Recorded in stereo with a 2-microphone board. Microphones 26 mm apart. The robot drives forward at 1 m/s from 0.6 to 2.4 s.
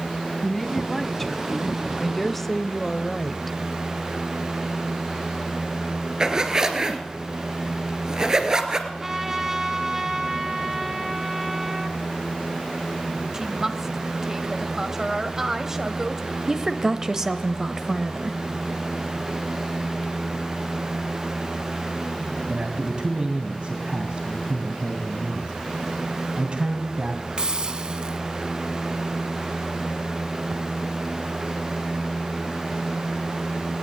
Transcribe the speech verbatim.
You may be right, Turkey. I dare say you are right. She must take her departure, or I shall go to... You forgot yourself and fought for another. But after the two minutes had passed between the head and the mouth, I turned back.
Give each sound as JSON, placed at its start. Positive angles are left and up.
{"t": 0.4, "sound": "a woman speaking", "side_deg": 5, "distance_m": 2.5}
{"t": 6.2, "sound": "a zipper", "side_deg": -30, "distance_m": 2.5}
{"t": 8.9, "sound": "a trumpet", "side_deg": -15, "distance_m": 2.5}
{"t": 13.3, "sound": "a woman speaking", "side_deg": -20, "distance_m": 1.6}
{"t": 16.5, "sound": "a woman speaking", "side_deg": -20, "distance_m": 1.0}
{"t": 22.5, "sound": "a man speaking", "side_deg": -45, "distance_m": 2.5}
{"t": 27.4, "sound": "a hiss", "side_deg": -40, "distance_m": 1.4}